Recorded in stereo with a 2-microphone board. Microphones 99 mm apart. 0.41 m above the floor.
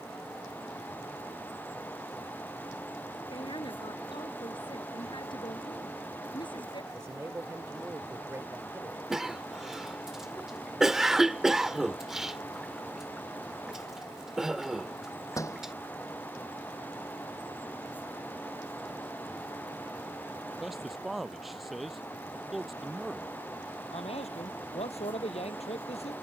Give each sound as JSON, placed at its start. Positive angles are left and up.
{"t": 3.3, "sound": "a woman speaking", "side_deg": 50}
{"t": 6.9, "sound": "a man speaking", "side_deg": -25}
{"t": 9.1, "sound": "a cough", "side_deg": -5}
{"t": 15.4, "sound": "a door slam", "side_deg": 30}
{"t": 20.6, "sound": "a man speaking", "side_deg": 0}
{"t": 23.9, "sound": "a man speaking", "side_deg": 85}